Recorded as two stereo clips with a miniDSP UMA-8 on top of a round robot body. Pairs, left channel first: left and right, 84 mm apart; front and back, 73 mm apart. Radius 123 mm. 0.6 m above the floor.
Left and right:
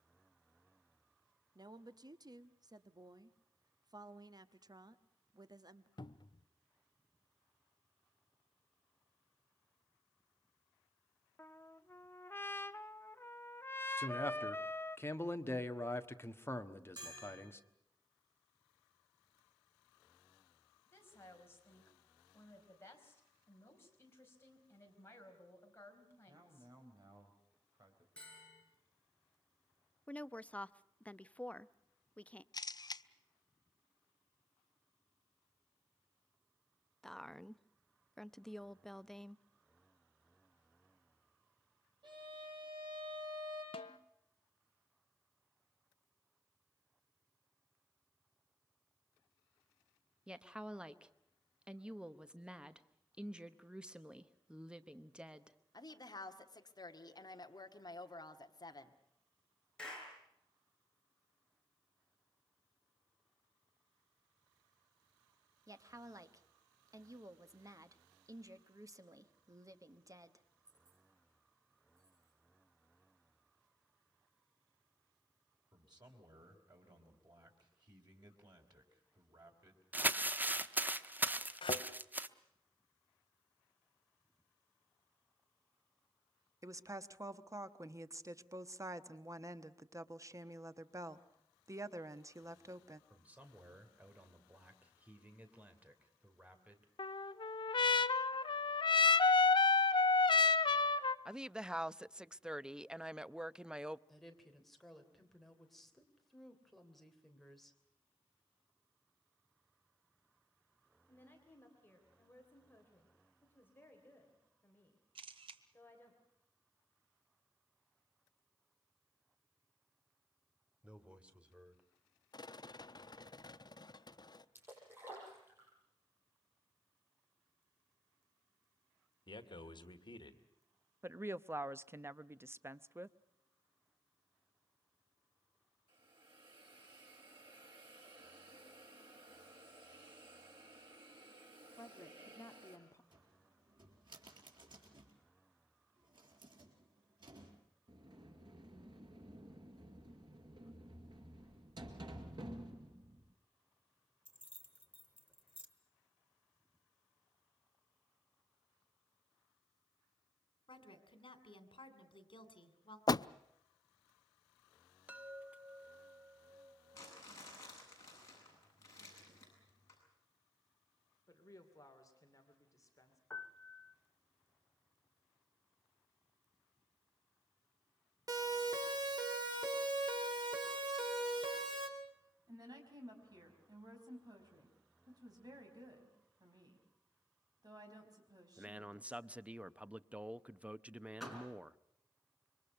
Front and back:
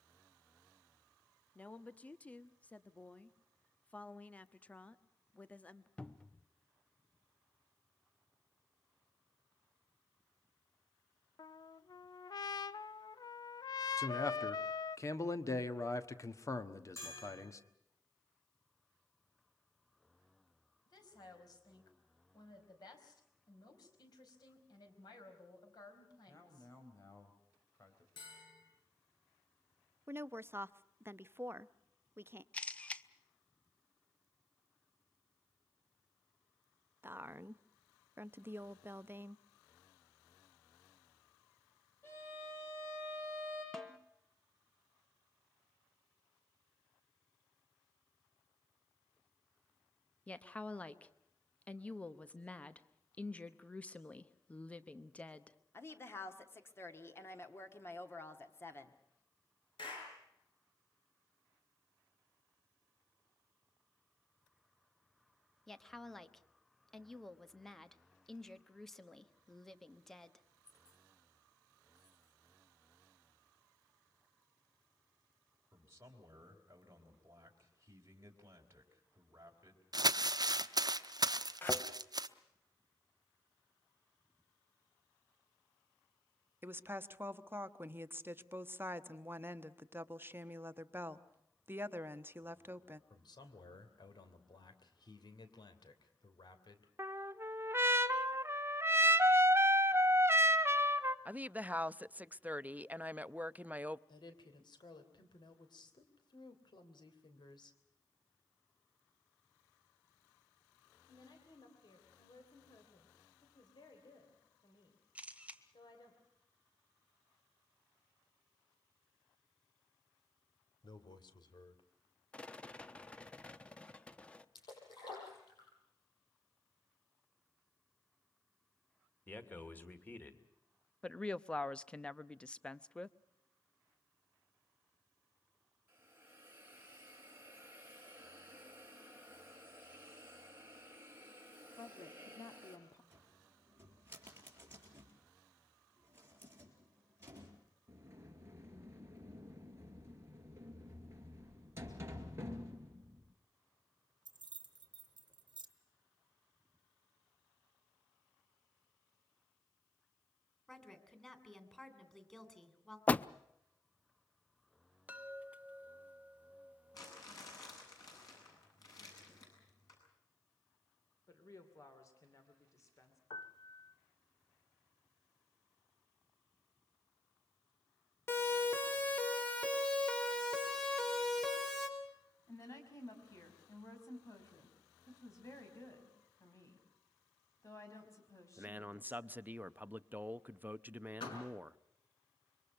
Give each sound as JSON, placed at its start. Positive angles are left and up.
{"t": 1.6, "sound": "a woman speaking", "azimuth_deg": -70, "distance_m": 1.1}
{"t": 6.0, "sound": "a cupboard door", "azimuth_deg": 75, "distance_m": 0.7}
{"t": 11.4, "sound": "a trumpet", "azimuth_deg": 25, "distance_m": 0.6}
{"t": 14.0, "sound": "a man speaking", "azimuth_deg": 35, "distance_m": 1.5}
{"t": 17.0, "sound": "a bell", "azimuth_deg": -50, "distance_m": 7.5}
{"t": 20.9, "sound": "a woman speaking", "azimuth_deg": 30, "distance_m": 4.5}
{"t": 26.3, "sound": "a man speaking", "azimuth_deg": -50, "distance_m": 4.5}
{"t": 28.2, "sound": "a bell", "azimuth_deg": 15, "distance_m": 8.0}
{"t": 30.1, "sound": "a woman speaking", "azimuth_deg": 155, "distance_m": 0.6}
{"t": 32.5, "sound": "a camera shutter", "azimuth_deg": 70, "distance_m": 0.9}
{"t": 37.0, "sound": "a woman speaking", "azimuth_deg": 170, "distance_m": 0.6}
{"t": 42.0, "sound": "a violin", "azimuth_deg": -60, "distance_m": 7.5}
{"t": 43.7, "sound": "a snare drum", "azimuth_deg": 85, "distance_m": 0.8}
{"t": 50.3, "sound": "a woman speaking", "azimuth_deg": -30, "distance_m": 1.1}
{"t": 55.7, "sound": "a woman speaking", "azimuth_deg": 55, "distance_m": 1.4}
{"t": 59.8, "sound": "a clap", "azimuth_deg": 10, "distance_m": 7.0}
{"t": 65.7, "sound": "a woman speaking", "azimuth_deg": -80, "distance_m": 1.4}
{"t": 70.7, "sound": "keys jangling", "azimuth_deg": -35, "distance_m": 8.5}
{"t": 75.7, "sound": "a man speaking", "azimuth_deg": -125, "distance_m": 4.0}
{"t": 79.9, "sound": "crumpling", "azimuth_deg": -155, "distance_m": 0.9}
{"t": 81.6, "sound": "a thud", "azimuth_deg": 70, "distance_m": 1.1}
{"t": 86.6, "sound": "a woman speaking", "azimuth_deg": -125, "distance_m": 1.2}
{"t": 93.1, "sound": "a man speaking", "azimuth_deg": -15, "distance_m": 3.0}
{"t": 97.0, "sound": "a trumpet", "azimuth_deg": 120, "distance_m": 0.6}
{"t": 101.2, "sound": "a woman speaking", "azimuth_deg": -155, "distance_m": 0.6}
{"t": 104.1, "sound": "a woman speaking", "azimuth_deg": 5, "distance_m": 3.0}
{"t": 111.1, "sound": "a woman speaking", "azimuth_deg": 25, "distance_m": 3.5}
{"t": 115.2, "sound": "a camera shutter", "azimuth_deg": -105, "distance_m": 0.8}
{"t": 120.8, "sound": "a man speaking", "azimuth_deg": -15, "distance_m": 2.0}
{"t": 122.3, "sound": "a rattle", "azimuth_deg": 70, "distance_m": 0.9}
{"t": 124.5, "sound": "a splash", "azimuth_deg": -25, "distance_m": 8.0}
{"t": 129.3, "sound": "a man speaking", "azimuth_deg": 65, "distance_m": 1.8}
{"t": 131.0, "sound": "a woman speaking", "azimuth_deg": -65, "distance_m": 0.7}
{"t": 135.9, "sound": "a hiss", "azimuth_deg": -115, "distance_m": 6.0}
{"t": 141.8, "sound": "a woman speaking", "azimuth_deg": 40, "distance_m": 1.3}
{"t": 143.1, "sound": "a cupboard door", "azimuth_deg": -120, "distance_m": 4.5}
{"t": 147.9, "sound": "a sliding door", "azimuth_deg": -125, "distance_m": 2.0}
{"t": 154.2, "sound": "keys jangling", "azimuth_deg": -165, "distance_m": 1.6}
{"t": 160.7, "sound": "a woman speaking", "azimuth_deg": 80, "distance_m": 3.0}
{"t": 163.1, "sound": "a door slam", "azimuth_deg": 65, "distance_m": 0.5}
{"t": 165.1, "sound": "a chime", "azimuth_deg": -140, "distance_m": 1.1}
{"t": 166.9, "sound": "crumpling", "azimuth_deg": 35, "distance_m": 8.5}
{"t": 171.3, "sound": "a woman speaking", "azimuth_deg": 45, "distance_m": 2.5}
{"t": 173.3, "sound": "a piano", "azimuth_deg": 25, "distance_m": 0.7}
{"t": 178.3, "sound": "a siren", "azimuth_deg": -55, "distance_m": 3.5}
{"t": 182.5, "sound": "a woman speaking", "azimuth_deg": -45, "distance_m": 4.5}
{"t": 188.6, "sound": "a man speaking", "azimuth_deg": -145, "distance_m": 0.7}
{"t": 191.2, "sound": "a door slam", "azimuth_deg": 0, "distance_m": 5.0}